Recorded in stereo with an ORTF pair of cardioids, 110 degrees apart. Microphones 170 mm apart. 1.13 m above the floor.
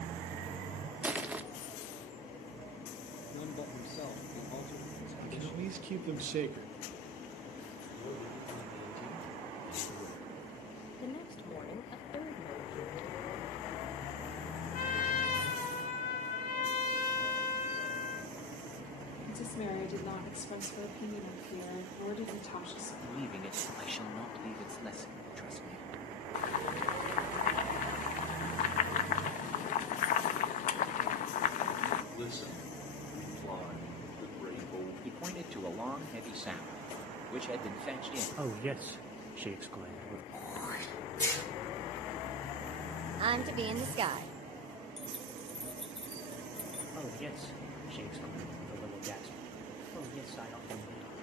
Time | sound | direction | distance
1.0 | crushing | 10° right | 1.0 m
3.3 | a man speaking | 45° left | 1.0 m
5.2 | a man speaking | 55° right | 1.3 m
8.0 | a man speaking | 45° left | 4 m
11.0 | a woman speaking | 30° left | 1.2 m
14.7 | a trumpet | 65° left | 3 m
19.2 | a woman speaking | 45° left | 2.5 m
23.0 | a man speaking | 5° left | 0.9 m
26.4 | boiling | 55° left | 0.9 m
32.1 | a man speaking | 25° left | 4 m
35.0 | a man speaking | 5° right | 1.6 m
38.4 | a man speaking | 10° right | 0.6 m
40.3 | throat clearing | 20° left | 4 m
43.2 | a woman speaking | 35° right | 0.6 m
45.0 | keys jangling | 5° left | 1.7 m
47.0 | a man speaking | straight ahead | 2.5 m